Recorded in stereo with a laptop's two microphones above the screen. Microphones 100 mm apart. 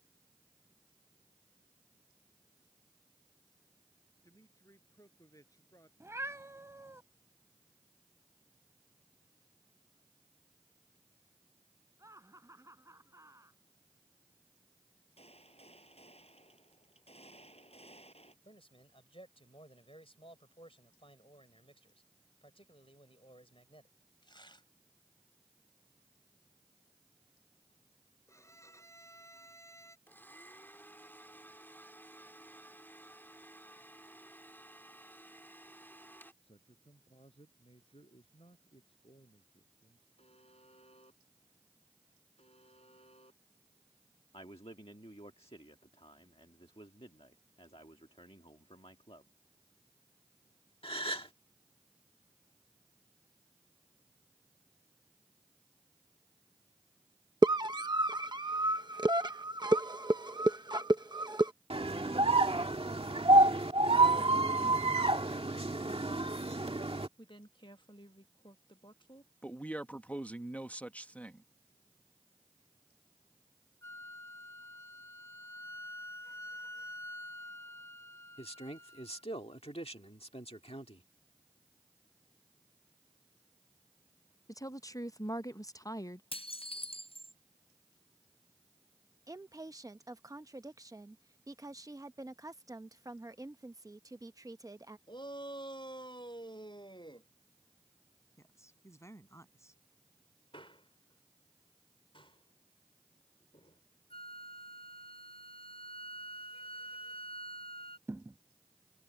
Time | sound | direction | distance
4.2 | a man speaking | 35° left (ahead or behind) | ?
6.0 | a cat meowing | 30° right (ahead or behind) | ?
12.0 | laughter | 30° right (ahead or behind) | ?
15.2 | a gunshot | 90° left | ?
18.4 | a man speaking | 70° left (ahead or behind) | ?
24.2 | tearing paper | 50° left (ahead or behind) | ?
28.3 | a violin | 30° left (ahead or behind) | ?
30.1 | a blender | 20° left (ahead or behind) | ?
36.4 | a man speaking | 70° left (ahead or behind) | ?
40.2 | a buzzer | 85° left | ?
44.3 | a man speaking | 70° left (ahead or behind) | ?
50.8 | a gasp | 65° left (ahead or behind) | ?
57.4 | a scream | 45° right (ahead or behind) | ?
61.7 | a scream | 75° right (ahead or behind) | ?
67.2 | a woman speaking | 55° left (ahead or behind) | ?
69.4 | a man speaking | 15° left (ahead or behind) | ?
73.8 | a flute | 25° left (ahead or behind) | ?
78.4 | a man speaking | 80° left | ?
84.5 | a woman speaking | 35° left (ahead or behind) | ?
86.3 | dishes clattering | 65° left (ahead or behind) | ?
89.3 | a woman speaking | 35° right (ahead or behind) | ?
95.1 | a shout | 50° left (ahead or behind) | ?
98.4 | a woman speaking | 30° left (ahead or behind) | ?
100.5 | a man speaking | 60° left (ahead or behind) | ?
104.1 | a flute | 65° left (ahead or behind) | ?
108.1 | a thud | 25° right (ahead or behind) | ?